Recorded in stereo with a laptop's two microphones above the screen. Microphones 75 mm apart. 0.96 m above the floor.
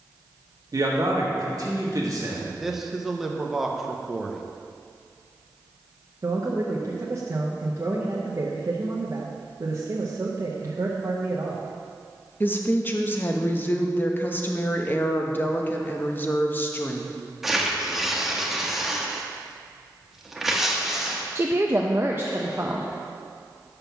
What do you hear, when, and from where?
0.7 s a man speaking: 55° right (ahead or behind), 1.4 m
2.6 s a man speaking: 5° right (ahead or behind), 0.6 m
6.2 s a man speaking: 40° right (ahead or behind), 0.7 m
12.4 s a woman speaking: 25° left (ahead or behind), 0.9 m
17.4 s tearing paper: 5° right (ahead or behind), 0.6 m
21.4 s a woman speaking: 30° right (ahead or behind), 0.5 m